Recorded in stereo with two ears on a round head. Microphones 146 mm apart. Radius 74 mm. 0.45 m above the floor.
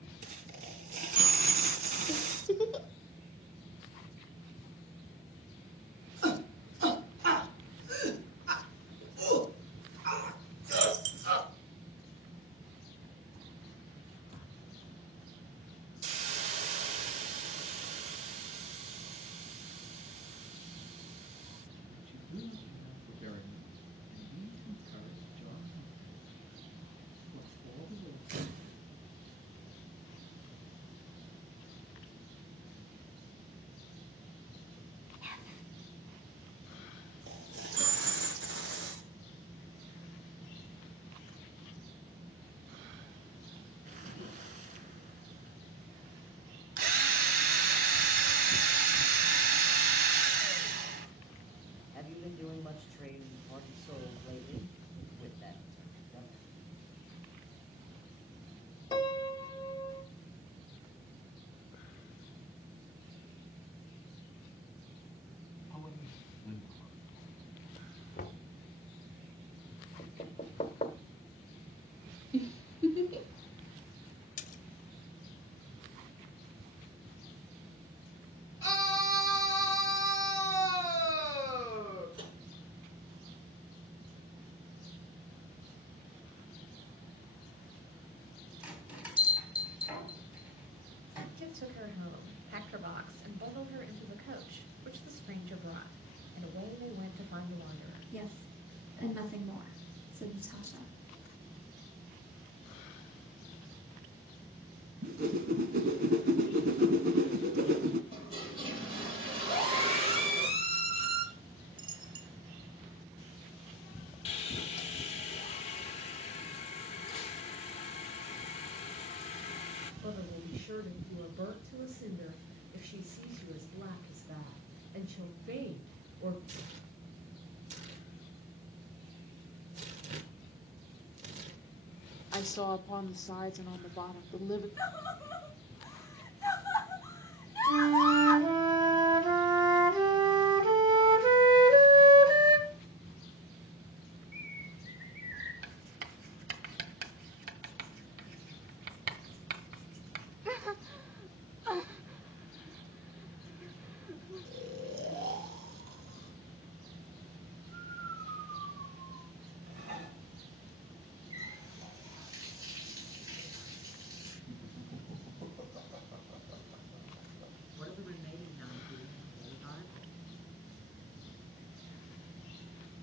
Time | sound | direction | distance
0.2 | a dropped coin | 45° right (ahead or behind) | 1.6 m
2.1 | a giggle | 5° left (ahead or behind) | 2 m
6.2 | a shout | 60° right (ahead or behind) | 4.5 m
10.7 | a dropped coin | 75° right (ahead or behind) | 1.0 m
14.3 | a thud | 40° right (ahead or behind) | 6.5 m
16.0 | a hiss | 40° right (ahead or behind) | 0.6 m
21.9 | a man speaking | 45° right (ahead or behind) | 7 m
28.3 | a camera shutter | 55° right (ahead or behind) | 0.9 m
35.2 | whispering | 10° right (ahead or behind) | 3.5 m
37.3 | a dropped coin | 65° right (ahead or behind) | 3 m
43.9 | a splash | 50° right (ahead or behind) | 2 m
46.8 | a drill | 55° right (ahead or behind) | 1.4 m
51.9 | a man speaking | centre (ahead or behind) | 2 m
58.9 | a piano | 25° left (ahead or behind) | 1.1 m
65.7 | a man speaking | centre (ahead or behind) | 4 m
68.2 | knocking | 50° left (ahead or behind) | 0.9 m
70.0 | knocking | 30° left (ahead or behind) | 1.6 m
72.3 | a giggle | 20° right (ahead or behind) | 3.5 m
74.4 | a splash | 50° left (ahead or behind) | 1.1 m
78.6 | a scream | 20° right (ahead or behind) | 7.5 m
82.2 | tapping | 30° right (ahead or behind) | 7 m
88.6 | a bell | 10° right (ahead or behind) | 4 m
91.4 | a woman speaking | 60° right (ahead or behind) | 3 m
98.1 | a woman speaking | 15° right (ahead or behind) | 5 m
105.0 | a whoosh | 55° right (ahead or behind) | 1.1 m
108.1 | a toilet flushing | 30° right (ahead or behind) | 6.5 m
109.5 | a scream | 40° right (ahead or behind) | 7.5 m
111.8 | a dropped coin | 30° right (ahead or behind) | 1.8 m
114.2 | sawing | 40° left (ahead or behind) | 0.9 m
120.0 | a woman speaking | 65° right (ahead or behind) | 1.9 m
126.5 | tearing paper | 45° right (ahead or behind) | 1.5 m
132.3 | a woman speaking | 20° left (ahead or behind) | 1.0 m
134.8 | a scream | 20° left (ahead or behind) | 0.8 m
137.7 | a flute | 30° right (ahead or behind) | 1.5 m
144.3 | a bird | 15° right (ahead or behind) | 6.5 m
145.6 | writing | 65° right (ahead or behind) | 1.5 m
150.4 | a gasp | 10° right (ahead or behind) | 0.5 m
154.4 | snoring | 75° right (ahead or behind) | 2.5 m
159.7 | dishes clattering | 40° right (ahead or behind) | 3 m
161.3 | a running tap | 25° right (ahead or behind) | 6 m
164.5 | laughter | 15° right (ahead or behind) | 2.5 m
167.8 | a woman speaking | centre (ahead or behind) | 6.5 m